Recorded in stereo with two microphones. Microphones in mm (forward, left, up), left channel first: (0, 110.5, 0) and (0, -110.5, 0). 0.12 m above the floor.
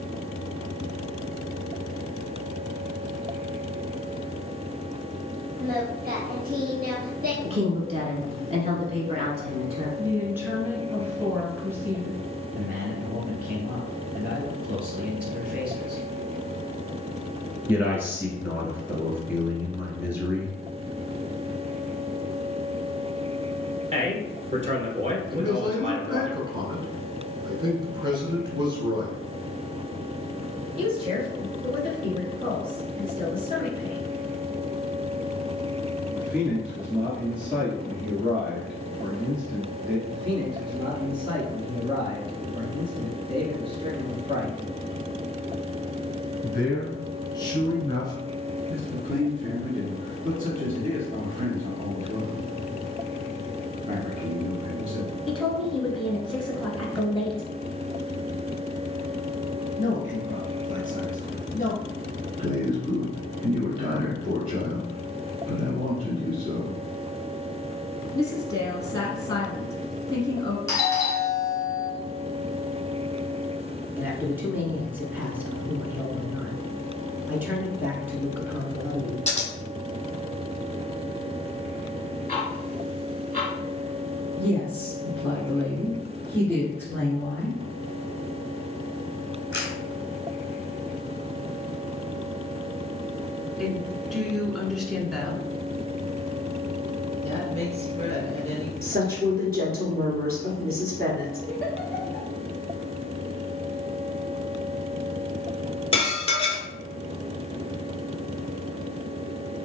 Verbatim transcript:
Looked at Tina. The king looked at her and held the paper out to him and took. The interment of Thor proceeded. The man and the woman came up, and I looked closely into their faces. Yet I seek not a fellow feeling in my misery. Hey, returned the boy with all his might of back upon it. I think the president was right. He was cheerful, but with a fevered pulse and still a stomach pain. The Phoenix was not in sight when he arrived. For an instant, David... The Phoenix was not in sight when he arrived. For an instant, David was stricken with fright. There, sure enough, is the plain fair widow, but such as it is, our friends are all welcome. He told me he would be in at six o'clock at the latest. No one can go out like Cyrus. No. Today is good, and you were tired, poor child. But I wanted you so. Missus Dale sat silent, thinking over. And after the two maniacs had passed on whom I held my eye, I turned back to look upon Guadalupe. Yes, replied the lady. He did explain why. And do you understand that? That makes Fred and any... Such were the gentle murmurs of Missus Bennet.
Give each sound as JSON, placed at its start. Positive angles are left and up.
{"t": 5.6, "sound": "singing", "side_deg": -45, "distance_m": 1.5}
{"t": 7.4, "sound": "a woman speaking", "side_deg": -30, "distance_m": 1.5}
{"t": 10.0, "sound": "a woman speaking", "side_deg": -10, "distance_m": 1.3}
{"t": 12.5, "sound": "a man speaking", "side_deg": -45, "distance_m": 2.0}
{"t": 17.7, "sound": "a man speaking", "side_deg": -10, "distance_m": 1.6}
{"t": 23.9, "sound": "a man speaking", "side_deg": -30, "distance_m": 1.3}
{"t": 25.3, "sound": "a man speaking", "side_deg": -20, "distance_m": 1.5}
{"t": 30.8, "sound": "a woman speaking", "side_deg": -25, "distance_m": 2.0}
{"t": 36.1, "sound": "a man speaking", "side_deg": -5, "distance_m": 1.9}
{"t": 40.1, "sound": "a man speaking", "side_deg": -25, "distance_m": 1.7}
{"t": 46.4, "sound": "a man speaking", "side_deg": 20, "distance_m": 1.7}
{"t": 48.7, "sound": "a man speaking", "side_deg": -25, "distance_m": 1.5}
{"t": 55.3, "sound": "a woman speaking", "side_deg": 0, "distance_m": 1.1}
{"t": 59.8, "sound": "a man speaking", "side_deg": 35, "distance_m": 1.6}
{"t": 62.4, "sound": "a man speaking", "side_deg": -25, "distance_m": 1.5}
{"t": 68.1, "sound": "a woman speaking", "side_deg": 15, "distance_m": 1.1}
{"t": 70.7, "sound": "a doorbell", "side_deg": 15, "distance_m": 1.6}
{"t": 74.0, "sound": "a man speaking", "side_deg": -10, "distance_m": 1.1}
{"t": 79.3, "sound": "scissors", "side_deg": 30, "distance_m": 1.3}
{"t": 82.3, "sound": "ticking", "side_deg": 25, "distance_m": 1.2}
{"t": 84.4, "sound": "a woman speaking", "side_deg": 10, "distance_m": 1.5}
{"t": 89.5, "sound": "a camera shutter", "side_deg": 55, "distance_m": 2.0}
{"t": 93.6, "sound": "a woman speaking", "side_deg": 0, "distance_m": 1.1}
{"t": 97.2, "sound": "a woman speaking", "side_deg": -30, "distance_m": 1.5}
{"t": 98.8, "sound": "a woman speaking", "side_deg": -40, "distance_m": 1.9}
{"t": 101.5, "sound": "a giggle", "side_deg": 5, "distance_m": 1.6}
{"t": 105.9, "sound": "dishes clattering", "side_deg": 25, "distance_m": 1.0}